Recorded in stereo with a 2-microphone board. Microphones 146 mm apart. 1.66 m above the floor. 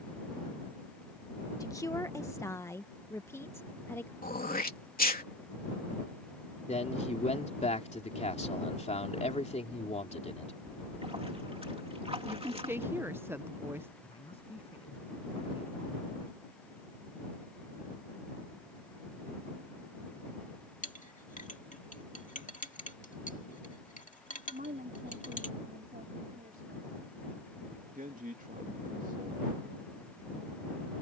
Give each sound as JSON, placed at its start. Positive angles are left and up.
{"t": 1.6, "sound": "a woman speaking", "side_deg": 25}
{"t": 4.2, "sound": "throat clearing", "side_deg": 85}
{"t": 6.7, "sound": "a man speaking", "side_deg": 50}
{"t": 10.7, "sound": "a splash", "side_deg": -40}
{"t": 12.2, "sound": "a woman speaking", "side_deg": -15}
{"t": 14.0, "sound": "a man speaking", "side_deg": 40}
{"t": 20.8, "sound": "a clink", "side_deg": 60}
{"t": 24.5, "sound": "a woman speaking", "side_deg": -85}
{"t": 27.9, "sound": "a man speaking", "side_deg": -70}